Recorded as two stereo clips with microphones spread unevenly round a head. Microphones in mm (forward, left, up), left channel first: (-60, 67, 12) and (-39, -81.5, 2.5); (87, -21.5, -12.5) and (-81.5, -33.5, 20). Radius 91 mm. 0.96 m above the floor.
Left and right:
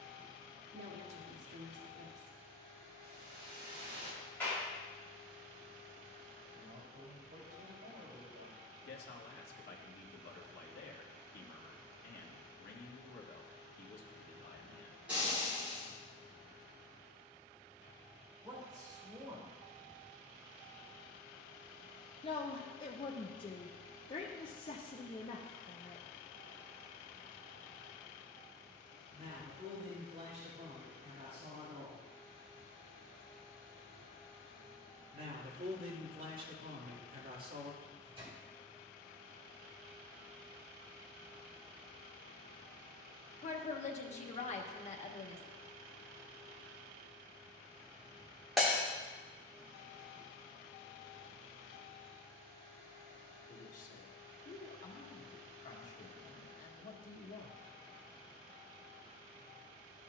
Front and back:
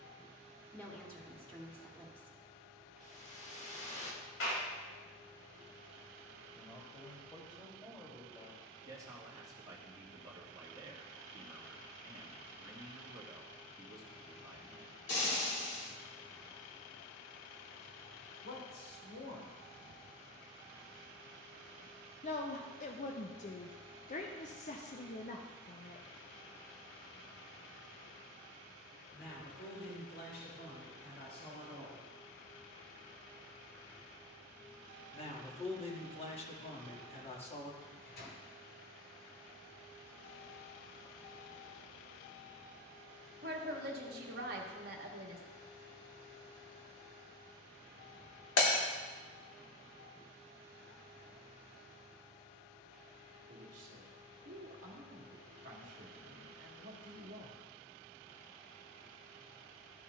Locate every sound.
0.7 s a woman speaking: 80° right, 2 m
3.0 s a whoosh: 40° right, 2 m
4.4 s a clap: 15° left, 3.5 m
6.5 s a man speaking: 55° right, 4 m
8.8 s a man speaking: 110° left, 1.6 m
15.1 s frying: straight ahead, 3.5 m
18.4 s a man speaking: 5° right, 2.5 m
22.2 s a woman speaking: 35° left, 0.6 m
29.1 s a man speaking: 25° right, 3 m
35.1 s a man speaking: 45° right, 2 m
37.8 s a microwave: 20° right, 1.9 m
43.4 s a woman speaking: 140° left, 1.4 m
48.6 s breaking glass: 10° left, 1.5 m
53.5 s a man speaking: 130° left, 1.7 m